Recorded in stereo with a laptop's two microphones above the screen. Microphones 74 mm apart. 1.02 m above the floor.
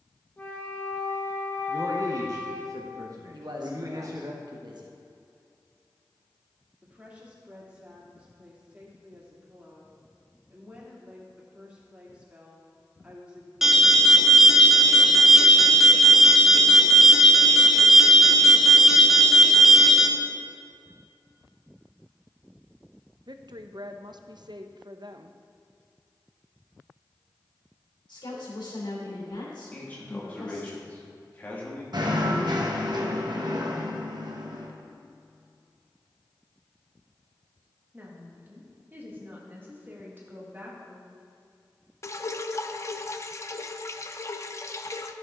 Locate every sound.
0.4 s a flute: 20° left (ahead or behind), 0.8 m
1.7 s a man speaking: 45° right (ahead or behind), 1.0 m
3.3 s a man speaking: 65° right (ahead or behind), 1.2 m
6.8 s a woman speaking: 15° right (ahead or behind), 2.5 m
13.6 s an alarm: 5° right (ahead or behind), 1.0 m
23.3 s a woman speaking: 70° right (ahead or behind), 0.6 m
28.1 s a woman speaking: 85° left, 3 m
29.7 s a man speaking: 20° left (ahead or behind), 1.5 m
31.9 s knocking: 65° right (ahead or behind), 1.1 m
37.9 s a woman speaking: 25° right (ahead or behind), 1.3 m
42.0 s dripping: 40° left (ahead or behind), 0.6 m